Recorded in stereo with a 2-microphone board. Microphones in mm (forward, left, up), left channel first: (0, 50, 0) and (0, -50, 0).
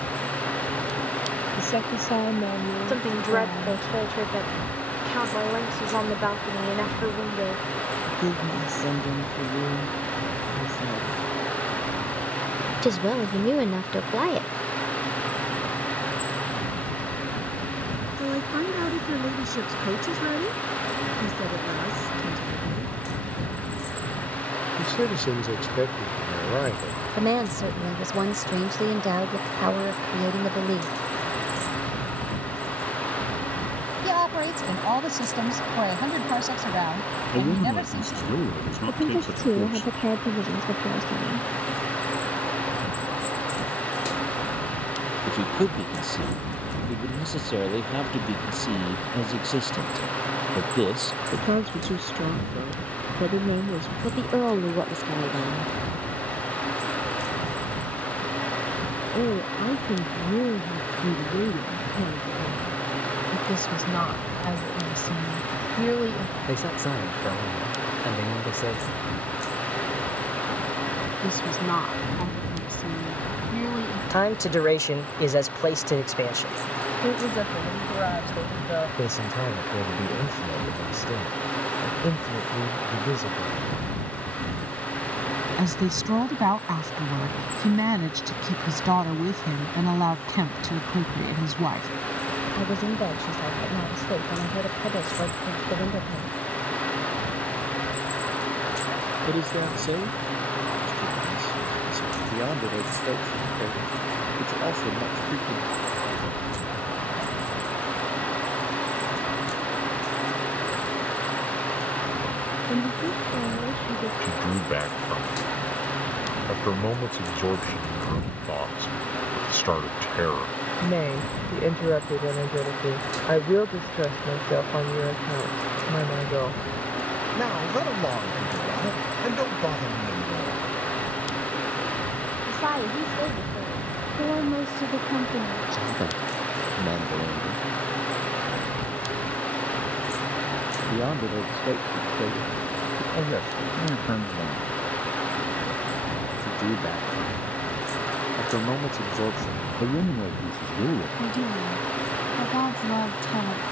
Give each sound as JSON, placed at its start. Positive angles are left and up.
{"t": 1.6, "sound": "a woman speaking", "side_deg": 70}
{"t": 2.9, "sound": "a woman speaking", "side_deg": -5}
{"t": 8.1, "sound": "a woman speaking", "side_deg": 30}
{"t": 12.8, "sound": "a woman speaking", "side_deg": 0}
{"t": 18.2, "sound": "a woman speaking", "side_deg": -35}
{"t": 24.8, "sound": "a man speaking", "side_deg": 10}
{"t": 27.2, "sound": "a woman speaking", "side_deg": -40}
{"t": 34.0, "sound": "a woman speaking", "side_deg": -45}
{"t": 37.3, "sound": "a man speaking", "side_deg": 75}
{"t": 38.9, "sound": "a woman speaking", "side_deg": 5}
{"t": 45.3, "sound": "a man speaking", "side_deg": 5}
{"t": 51.3, "sound": "a woman speaking", "side_deg": -75}
{"t": 54.0, "sound": "a woman speaking", "side_deg": -5}
{"t": 59.1, "sound": "a woman speaking", "side_deg": 75}
{"t": 63.5, "sound": "a woman speaking", "side_deg": 15}
{"t": 66.5, "sound": "a man speaking", "side_deg": 20}
{"t": 71.2, "sound": "a woman speaking", "side_deg": 15}
{"t": 74.1, "sound": "a man speaking", "side_deg": 30}
{"t": 77.0, "sound": "a woman speaking", "side_deg": 15}
{"t": 79.0, "sound": "a man speaking", "side_deg": 25}
{"t": 85.6, "sound": "a woman speaking", "side_deg": -35}
{"t": 92.5, "sound": "a woman speaking", "side_deg": 40}
{"t": 99.3, "sound": "a man speaking", "side_deg": -65}
{"t": 102.3, "sound": "a man speaking", "side_deg": -25}
{"t": 112.7, "sound": "a woman speaking", "side_deg": 15}
{"t": 114.2, "sound": "a man speaking", "side_deg": 20}
{"t": 120.8, "sound": "a woman speaking", "side_deg": 20}
{"t": 127.3, "sound": "a man speaking", "side_deg": 5}
{"t": 132.5, "sound": "a woman speaking", "side_deg": -20}
{"t": 134.2, "sound": "a woman speaking", "side_deg": -25}
{"t": 135.7, "sound": "a man speaking", "side_deg": -40}
{"t": 140.9, "sound": "a man speaking", "side_deg": -15}
{"t": 143.1, "sound": "a man speaking", "side_deg": 30}
{"t": 146.4, "sound": "a man speaking", "side_deg": 30}
{"t": 149.8, "sound": "a man speaking", "side_deg": 55}
{"t": 151.2, "sound": "a woman speaking", "side_deg": 60}